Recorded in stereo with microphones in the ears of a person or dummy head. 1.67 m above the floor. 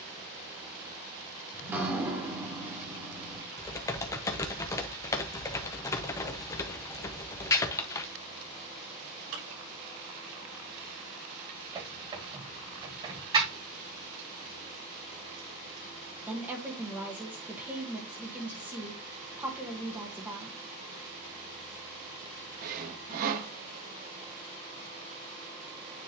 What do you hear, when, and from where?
1.5 s dripping: 15° right (ahead or behind), 2 m
3.6 s typing on a keyboard: 15° left (ahead or behind), 0.8 m
9.3 s dishes clattering: 75° right (ahead or behind), 5.5 m
11.8 s a squeak: 30° right (ahead or behind), 1.4 m
16.3 s a woman speaking: 15° right (ahead or behind), 1.4 m
22.6 s sawing: 50° right (ahead or behind), 1.1 m